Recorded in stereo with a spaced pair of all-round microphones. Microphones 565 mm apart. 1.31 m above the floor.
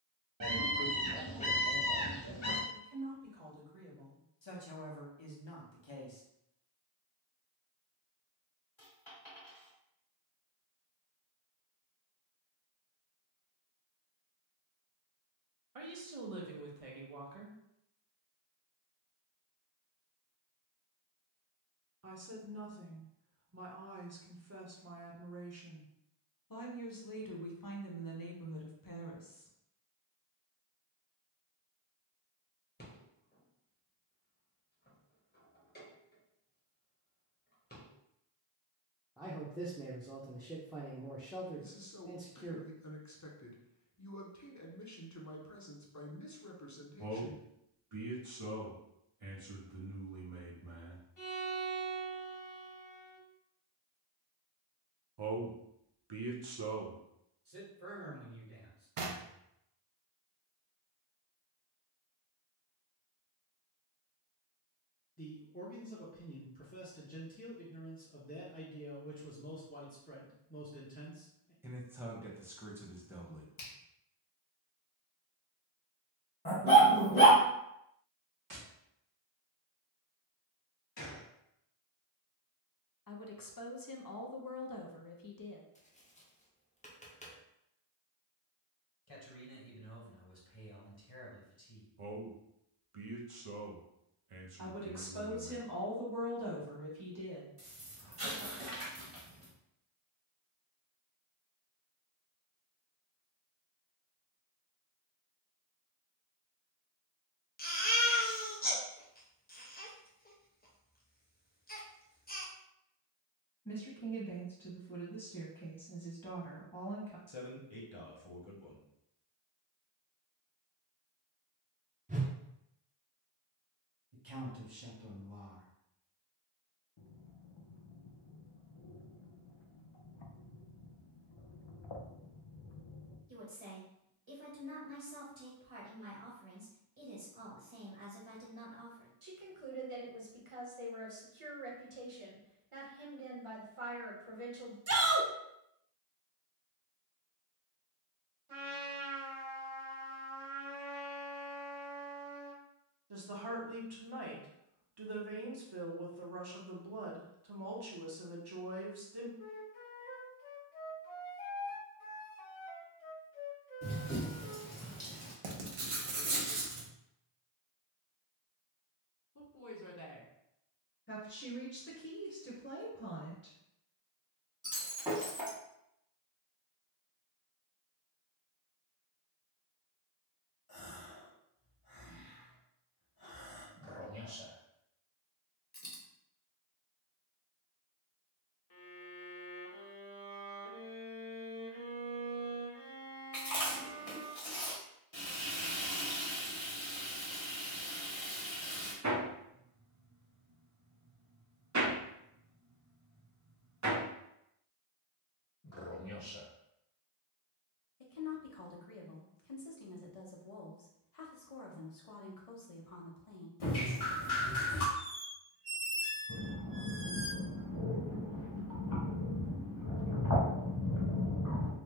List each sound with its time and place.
0.4 s a scream: 40° right (ahead or behind), 0.6 m; by 2.6 s 55° left (ahead or behind), 0.9 m
2.7 s a woman speaking: 75° right (ahead or behind), 1.3 m
4.4 s a man speaking: 50° left (ahead or behind), 0.8 m
8.8 s a dropped coin: 55° left (ahead or behind), 1.3 m
15.8 s a woman speaking: 75° right (ahead or behind), 0.8 m
22.0 s a woman speaking: 30° right (ahead or behind), 0.7 m
26.5 s a woman speaking: 35° left (ahead or behind), 0.7 m
32.8 s a rattle: 20° left (ahead or behind), 0.8 m
39.2 s a man speaking: centre (ahead or behind), 0.6 m
41.6 s a man speaking: 30° left (ahead or behind), 0.6 m
47.0 s a man speaking: 65° right (ahead or behind), 1.1 m
51.2 s a violin: 45° left (ahead or behind), 1.5 m
55.2 s a man speaking: 50° right (ahead or behind), 0.6 m
57.5 s a man speaking: 60° right (ahead or behind), 1.3 m
59.0 s knocking: 65° right (ahead or behind), 0.6 m
65.2 s a man speaking: 15° left (ahead or behind), 0.7 m
71.6 s a man speaking: 5° right (ahead or behind), 0.8 m
73.6 s a finger snap: 55° left (ahead or behind), 0.7 m
76.5 s a dog barking: 15° left (ahead or behind), 1.3 m
78.5 s tapping: 35° right (ahead or behind), 0.9 m
81.0 s a gunshot: 50° left (ahead or behind), 1.1 m
83.1 s a woman speaking: 40° left (ahead or behind), 0.5 m
85.8 s tapping: 15° left (ahead or behind), 0.5 m
89.1 s a man speaking: 40° left (ahead or behind), 1.3 m
92.0 s a man speaking: 65° right (ahead or behind), 0.7 m
94.6 s a woman speaking: 40° right (ahead or behind), 1.2 m
97.6 s an explosion: 65° right (ahead or behind), 1.4 m
107.6 s a baby crying: 15° left (ahead or behind), 0.6 m
113.7 s a woman speaking: 10° left (ahead or behind), 0.9 m
117.3 s a man speaking: 50° left (ahead or behind), 1.0 m
122.1 s a whoosh: 15° right (ahead or behind), 0.6 m
124.1 s a man speaking: 50° right (ahead or behind), 1.2 m
127.0 s breathing: 50° left (ahead or behind), 0.5 m
133.3 s a woman speaking: 55° right (ahead or behind), 1.3 m
139.2 s a woman speaking: 60° right (ahead or behind), 1.0 m
144.9 s a shout: 30° right (ahead or behind), 0.5 m
148.5 s a trumpet: 55° right (ahead or behind), 1.5 m
153.1 s a woman speaking: 45° right (ahead or behind), 0.8 m
159.4 s a flute: 75° left (ahead or behind), 0.6 m
163.8 s running footsteps: 30° left (ahead or behind), 1.4 m; by 165.3 s 15° right (ahead or behind), 1.5 m
165.4 s writing: 65° right (ahead or behind), 0.6 m
169.3 s a woman speaking: 30° left (ahead or behind), 0.8 m
171.1 s a woman speaking: 20° left (ahead or behind), 0.7 m
174.6 s breaking glass: 10° right (ahead or behind), 1.0 m
180.7 s a gasp: 40° left (ahead or behind), 0.9 m
183.8 s a man speaking: 65° right (ahead or behind), 1.2 m
185.7 s a dropped coin: 15° left (ahead or behind), 0.8 m
188.7 s a violin: 45° left (ahead or behind), 0.8 m
193.3 s chewing: 75° left (ahead or behind), 1.1 m
195.1 s frying: 50° left (ahead or behind), 1.2 m
199.0 s hammering: 30° right (ahead or behind), 0.6 m
205.6 s a man speaking: 30° left (ahead or behind), 0.5 m
208.0 s a woman speaking: 85° left, 0.9 m
213.6 s dripping: 80° left, 0.8 m
215.0 s a squeak: centre (ahead or behind), 0.8 m
216.3 s breathing: 35° left (ahead or behind), 1.4 m